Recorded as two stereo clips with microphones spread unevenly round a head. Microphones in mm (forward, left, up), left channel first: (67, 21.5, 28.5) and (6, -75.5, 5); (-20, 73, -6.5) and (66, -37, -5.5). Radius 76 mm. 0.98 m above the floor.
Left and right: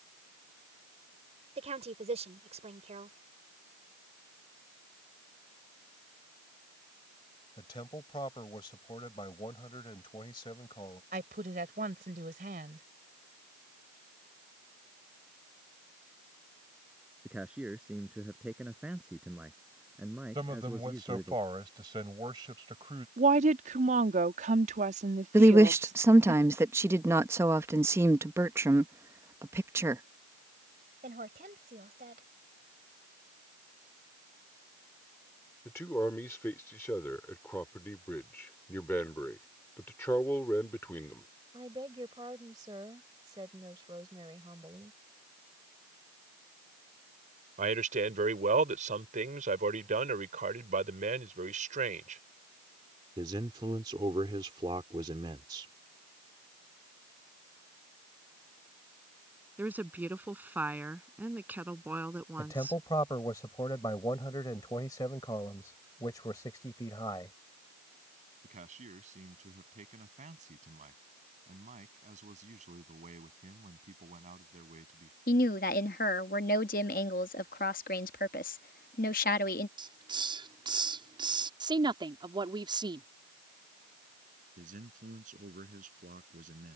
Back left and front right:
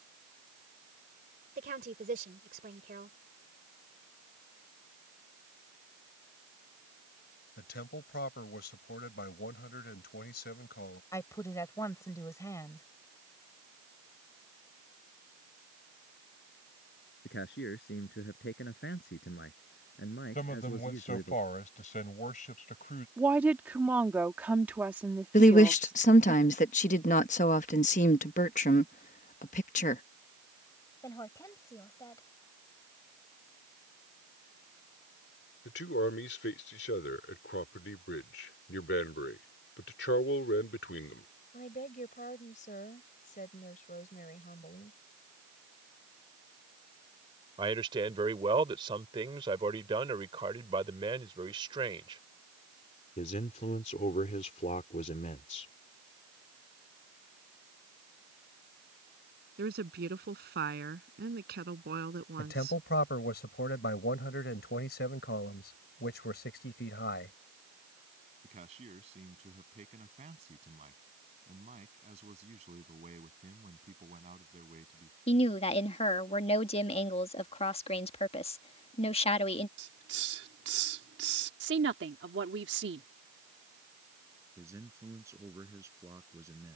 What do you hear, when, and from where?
1.6 s a woman speaking: 90° right
7.6 s a man speaking: 120° left
11.1 s a woman speaking: 160° right
17.2 s a man speaking: 155° left
20.4 s a man speaking: 175° left
23.2 s a woman speaking: 130° right
25.3 s a woman speaking: 170° left
31.0 s a woman speaking: 160° right
35.6 s a man speaking: 135° left
41.5 s a woman speaking: 175° left
47.6 s a man speaking: 115° right
53.2 s a man speaking: 175° left
59.6 s a woman speaking: 45° right
62.4 s a man speaking: 125° left
68.4 s a man speaking: 105° right
75.3 s a woman speaking: 80° left
79.8 s a hiss: 75° right
81.6 s a woman speaking: 70° right
84.6 s a man speaking: 125° right